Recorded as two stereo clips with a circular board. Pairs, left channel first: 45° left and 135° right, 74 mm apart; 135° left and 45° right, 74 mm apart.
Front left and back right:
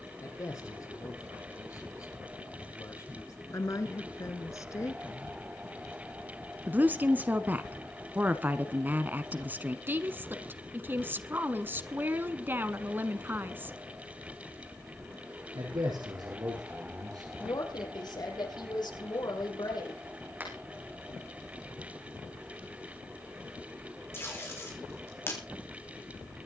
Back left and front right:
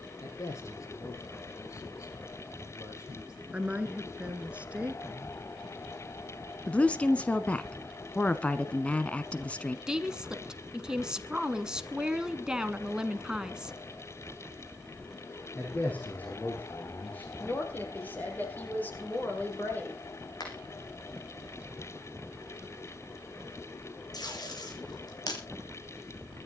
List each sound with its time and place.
0.2 s a man speaking: 90° left, 4 m
3.5 s a woman speaking: 20° left, 2 m
6.7 s a woman speaking: 170° right, 1.2 m
9.9 s a woman speaking: 115° right, 1.3 m
15.6 s a man speaking: 160° right, 5.5 m
17.4 s a woman speaking: 65° left, 5 m
20.4 s a finger snap: 160° left, 7 m
24.1 s tape being pulled: 105° left, 5.5 m